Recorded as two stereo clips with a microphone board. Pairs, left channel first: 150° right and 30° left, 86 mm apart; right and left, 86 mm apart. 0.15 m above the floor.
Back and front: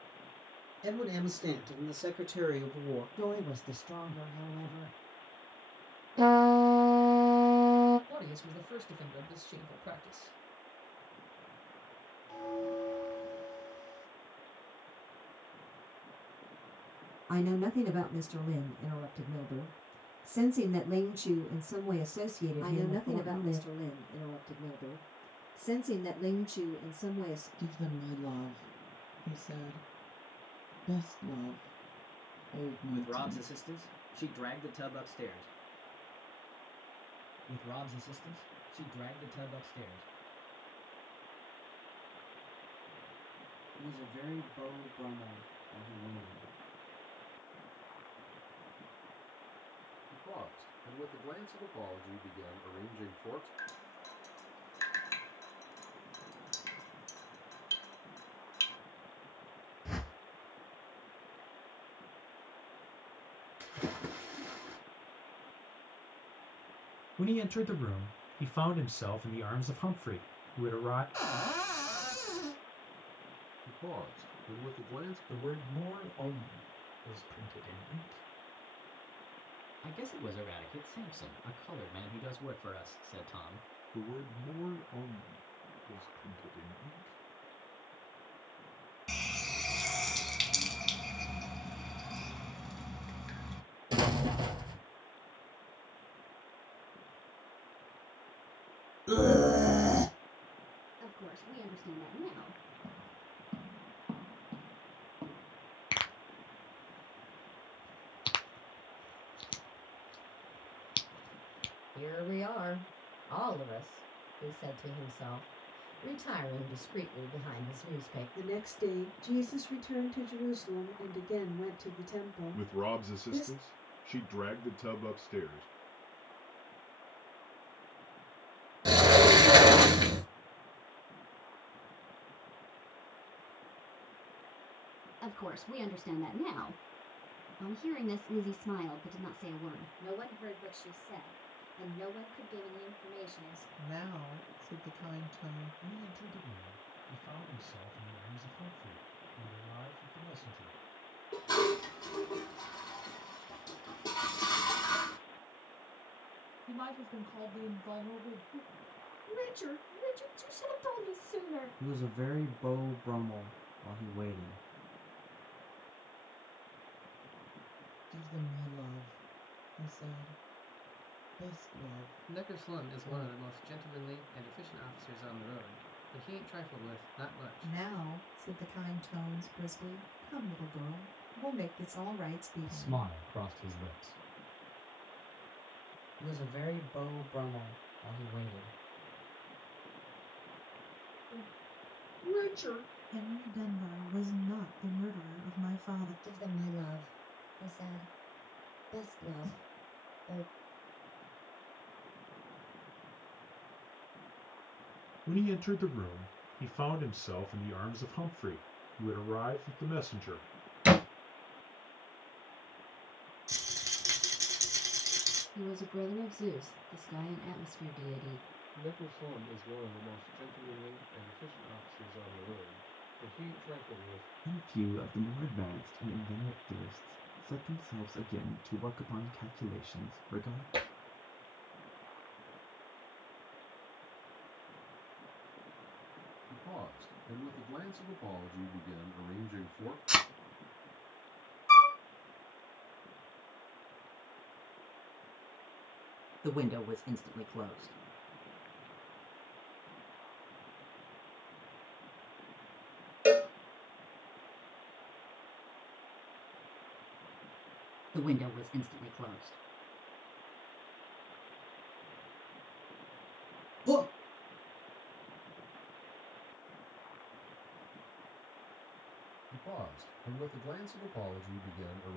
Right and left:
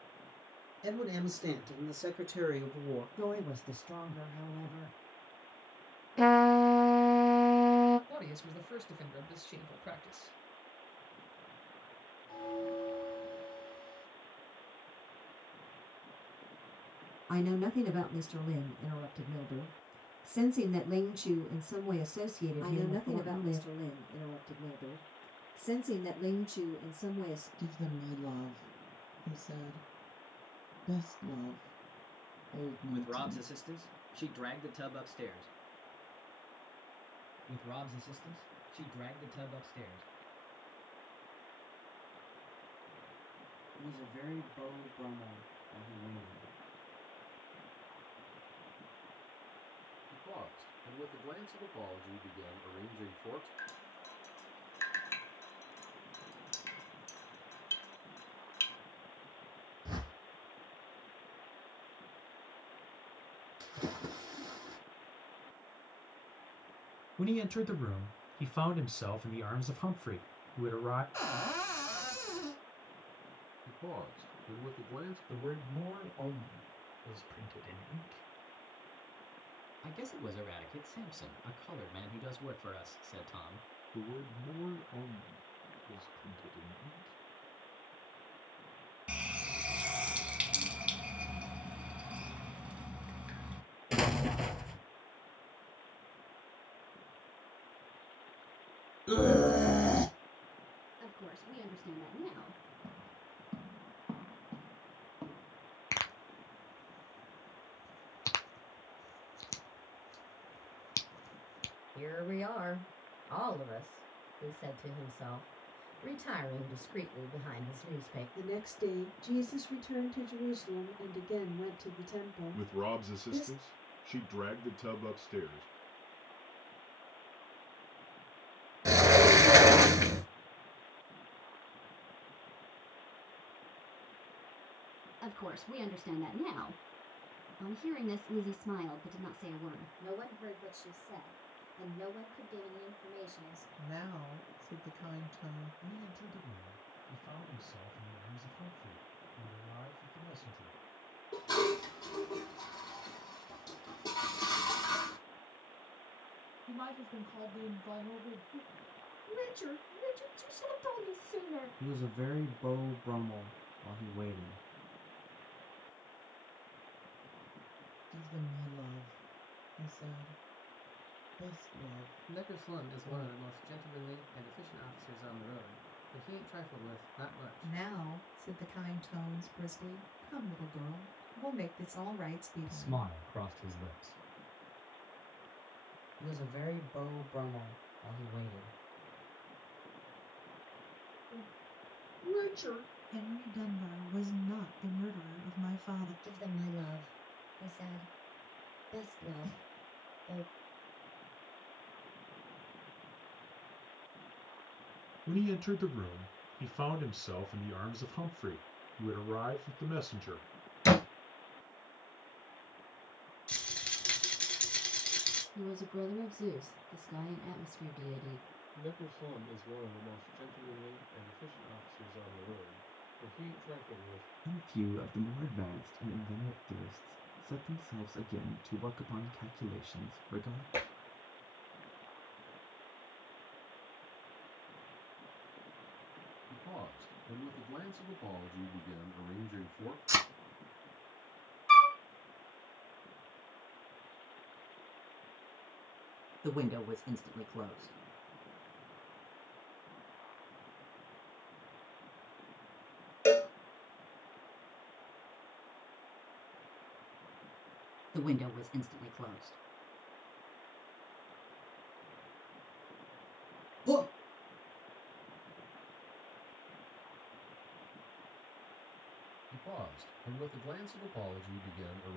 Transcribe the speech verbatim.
Edward M. Stanton, the Secretary of War. Joy was the stronger, however. Claudius was the first defender of this shameful practice. I know nothing about Mister Lin, interrupted Milburn. Sensing that Ling Chu in some way associated I him know nothing about Mister Lin, interrupted Milburn. Sensing that Ling Chu in some way... Give them my love, he said. Best love. Old With Rob's assistance, she dragged the tub upstairs. With Rob's assistance, she dragged the tub upstairs. It was a very beau brummel of a room. He paused, and with a glance of apology began arranging forks. When he entered the room, he found himself in the arms of Humphrey, who had arrived. He paused, and with a glance, the word "moral only" was printed in ink. I guess it was Eradicate Sampson, a colored man who does work for us, said Tom. The word "moral only" was printed in ink. Of course, we understand that now. Here we are, all of us, he said to himself, retiring discreetly behind his newspaper. The next day, Jesus returned to Jerusalem and again went to the temple. With Rob's assistance, this... she dragged the tub upstairs. Of course, we understand that now. On hearing this, Lizzie smiled but did not say a word. No one heard what she said, and no one could gain any information. Now, said the kind Tom. When he entered the room, he found himself in the arms of Humphrey, who had arrived with the messenger. He might have been called the invulnerable book. Richard, Richard, you should have told me sooner. He was a very beau brummel while he waited. Give them my love, he said. Best love. Decker Slim is one of the most gentlemanly and efficient officers on the road, but he ain't trifled with, not much. Now, said the kind Tones briskly, come, little girl, we'll make this all right speedily. A smile crossed his lips. He was a very beau brummel while he waited. Richard! Henry Dunbar was not the murderer of my father. Give them my love, he said. Best love. Old. When he entered the room, he found himself in the arms of Humphrey, who had arrived with the messenger. He was a brother of Zeus, the sky and atmosphere deity. Necker Slim is one of the most gentlemanly and efficient officers on the road, but he ain't trifled with. Some few of the more advanced and inventive theorists set themselves again to work upon calculations regarding... He paused, and with a glance of apology began arranging forks. The window was instantly closed. The window was instantly closed. Look! He paused, and with a glance of apology began arranging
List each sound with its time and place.
0.8 s a man speaking: 60° left, 2.5 m; by 3.1 s 40° left, 1.6 m
3.2 s a woman speaking: 160° right, 2.5 m
6.2 s a trumpet: straight ahead, 0.7 m
8.1 s a man speaking: 5° left, 2 m
12.3 s a bell: 100° right, 1.6 m
17.3 s a woman speaking: 20° left, 1.1 m
22.6 s a woman speaking: 130° right, 2 m
27.6 s a woman speaking: 100° right, 2.5 m
32.9 s a man speaking: 170° left, 1.7 m
37.5 s a man speaking: 170° left, 3 m
43.8 s a man speaking: 5° right, 2.5 m
50.1 s a man speaking: 155° left, 1.9 m
53.6 s dripping: 125° right, 0.5 m
59.9 s a whoosh: 115° left, 0.9 m
63.6 s a splash: 85° left, 1.6 m
67.2 s a man speaking: 155° right, 1.4 m
71.1 s a cupboard door: 120° right, 1.0 m
73.7 s a man speaking: 35° left, 1.4 m
75.3 s a man speaking: 170° left, 2.5 m
79.8 s a man speaking: 165° right, 1.1 m
83.9 s a man speaking: 90° right, 2 m
89.1 s a running tap: 125° left, 0.7 m
93.9 s an explosion: 5° left, 0.9 m
99.1 s a scream: 20° right, 3 m
101.0 s a woman speaking: straight ahead, 1.7 m
102.8 s footsteps: 75° left, 1.8 m; by 105.4 s straight ahead, 1.8 m
105.9 s a pop: 140° right, 0.6 m
112.0 s a woman speaking: 155° right, 2.5 m
118.3 s a woman speaking: 115° right, 2.5 m
122.5 s a man speaking: straight behind, 1.6 m
128.8 s a sliding door: 45° left, 0.5 m
135.2 s a woman speaking: 150° left, 1.2 m
140.0 s a woman speaking: 145° left, 1.8 m
143.8 s a woman speaking: 55° left, 1.4 m
145.8 s a man speaking: 115° right, 3 m
151.3 s dishes clattering: 120° right, 2.5 m
156.7 s a woman speaking: 65° left, 1.6 m
158.5 s a woman speaking: 130° right, 1.2 m
161.8 s a man speaking: 55° left, 1.1 m
168.1 s a woman speaking: 135° right, 2.5 m
172.3 s a man speaking: 70° right, 1.4 m
177.6 s a woman speaking: 10° right, 2.5 m
182.7 s a man speaking: 20° left, 2.5 m
186.2 s a man speaking: 120° right, 3 m
191.3 s a woman speaking: 120° right, 3 m
193.1 s a woman speaking: straight ahead, 1.8 m
196.2 s a woman speaking: 175° left, 2.5 m
199.4 s a snare drum: 75° left, 1.9 m
205.3 s a man speaking: 175° left, 1.5 m
210.8 s a door slam: 40° right, 2 m
213.5 s a rattle: 15° right, 0.9 m
215.6 s a woman speaking: 80° left, 1.3 m
218.8 s a man speaking: 30° right, 2.5 m
224.4 s a man speaking: 170° left, 1.1 m
230.7 s tapping: 30° left, 1.5 m
236.5 s a man speaking: 35° right, 2.5 m
240.1 s a thud: 105° left, 0.7 m
241.7 s a flute: 165° right, 0.6 m
246.4 s a woman speaking: 65° left, 1.3 m
253.2 s a cowbell: 35° right, 0.8 m
258.1 s a woman speaking: 5° right, 1.4 m
263.9 s a shout: 115° right, 3 m
269.5 s a man speaking: 175° left, 3 m